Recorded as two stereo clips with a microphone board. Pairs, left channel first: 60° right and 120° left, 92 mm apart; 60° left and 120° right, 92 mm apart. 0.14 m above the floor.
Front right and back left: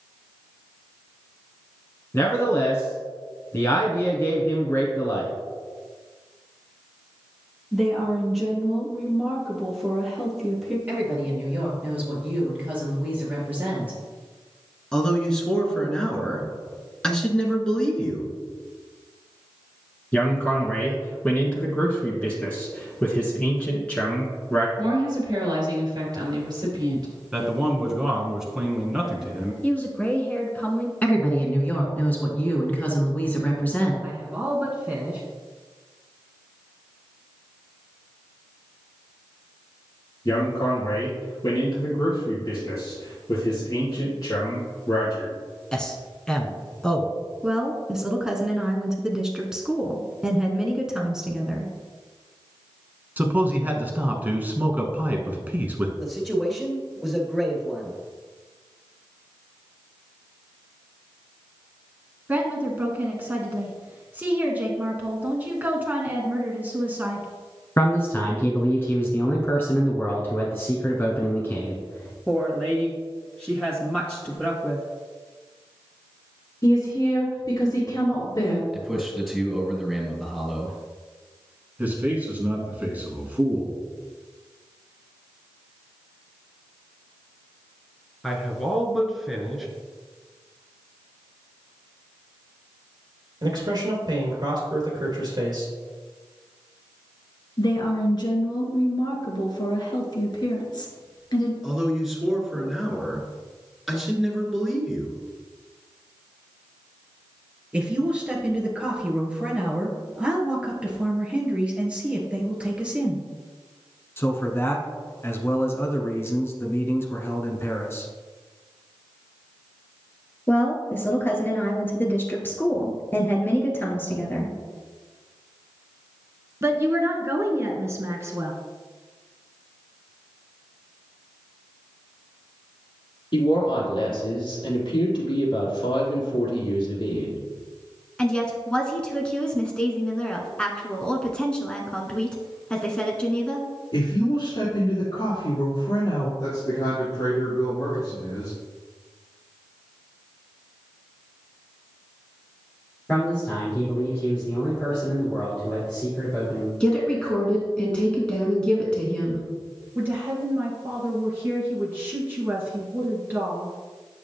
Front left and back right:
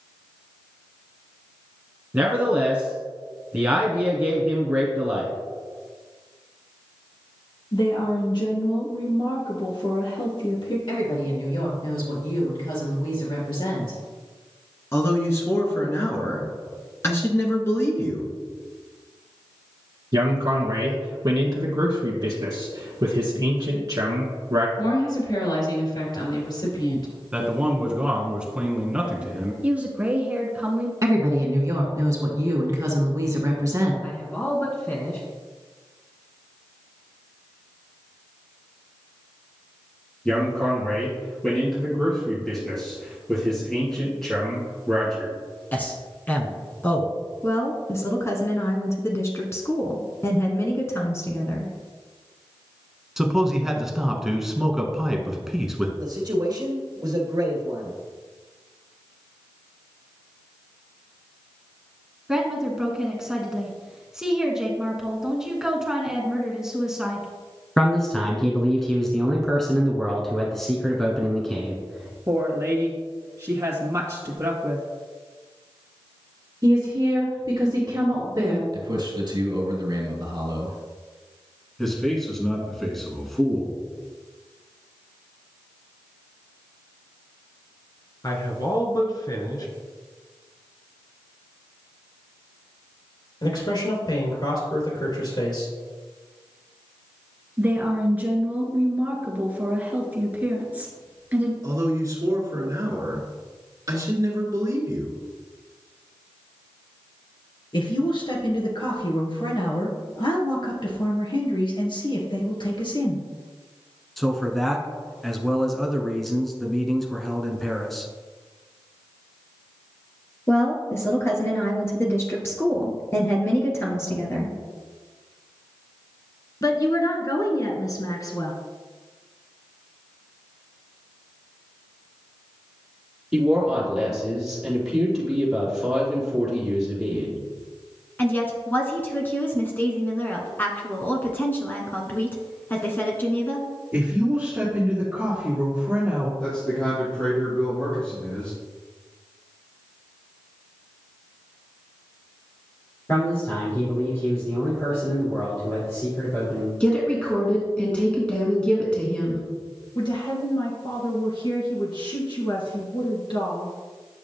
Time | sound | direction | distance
2.1 | a man speaking | 70° right | 1.1 m
7.7 | a woman speaking | 30° left | 3 m
10.9 | a woman speaking | 50° left | 3 m
14.9 | a man speaking | 15° left | 1.8 m
20.1 | a man speaking | 130° right | 1.3 m
24.8 | a woman speaking | 85° left | 3.5 m
27.3 | a man speaking | 170° right | 1.2 m
29.6 | a woman speaking | 90° right | 1.3 m
31.0 | a woman speaking | 120° right | 1.7 m
34.0 | a man speaking | 70° left | 1.5 m
40.2 | a man speaking | 25° right | 2.5 m
45.7 | a man speaking | 15° left | 1.2 m
47.4 | a woman speaking | 45° left | 1.1 m
53.2 | a man speaking | 160° left | 1.1 m
56.0 | a man speaking | 150° right | 2 m
62.3 | a woman speaking | 160° left | 1.3 m
67.8 | a man speaking | 25° right | 1.1 m
72.3 | a woman speaking | 135° right | 1.7 m
76.6 | a woman speaking | 85° right | 2.0 m
78.7 | a man speaking | 150° right | 2.5 m
81.8 | a man speaking | 140° left | 1.6 m
88.2 | a man speaking | 30° left | 1.6 m
93.4 | a man speaking | 85° left | 3 m
97.6 | a woman speaking | 55° right | 1.8 m
101.6 | a man speaking | 155° right | 2.0 m
107.7 | a man speaking | 45° left | 2 m
114.2 | a man speaking | 25° right | 1.2 m
120.5 | a woman speaking | straight ahead | 2.0 m
126.6 | a woman speaking | 75° left | 1.4 m
133.3 | a woman speaking | 35° right | 3.5 m
138.2 | a woman speaking | 10° left | 1.2 m
143.9 | a man speaking | 50° right | 2.5 m
146.4 | a man speaking | 15° right | 3 m
153.1 | a man speaking | 10° left | 3.5 m
156.8 | a woman speaking | straight ahead | 1.6 m
159.9 | a woman speaking | 55° left | 2 m